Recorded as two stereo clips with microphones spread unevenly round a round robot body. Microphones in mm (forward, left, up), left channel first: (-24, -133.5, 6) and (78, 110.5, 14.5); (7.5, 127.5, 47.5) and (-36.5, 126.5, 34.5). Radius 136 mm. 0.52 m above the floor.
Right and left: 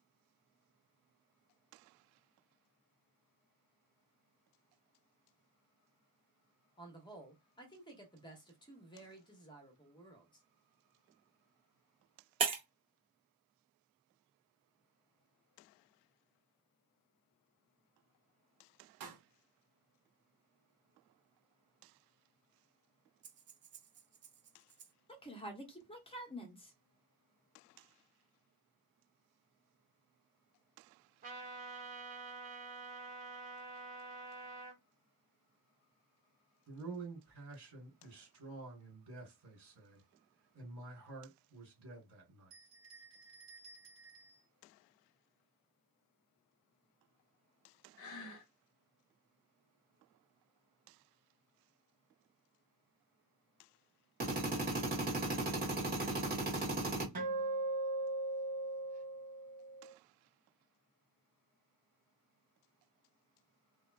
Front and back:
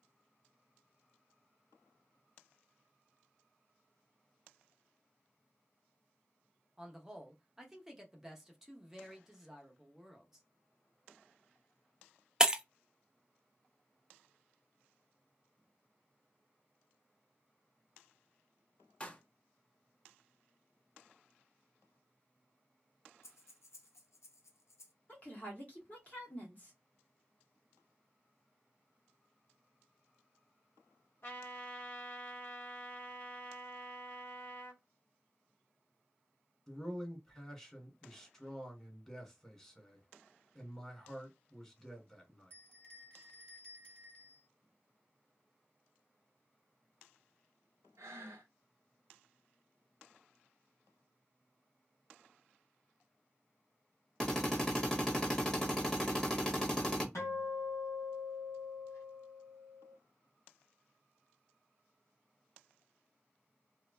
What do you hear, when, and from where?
6.8 s a man speaking: 160° right, 0.7 m
12.4 s breaking glass: 130° left, 0.5 m
19.0 s a pop: 70° left, 0.8 m
23.2 s breathing: 15° left, 0.7 m
25.1 s a woman speaking: 60° right, 0.8 m
31.2 s a trumpet: 25° left, 1.4 m
36.7 s a man speaking: 85° left, 1.7 m
42.5 s a bell: 60° left, 1.7 m
48.0 s breathing: 155° right, 0.5 m
54.2 s a drill: 95° left, 1.5 m
57.1 s a guitar: 10° left, 1.6 m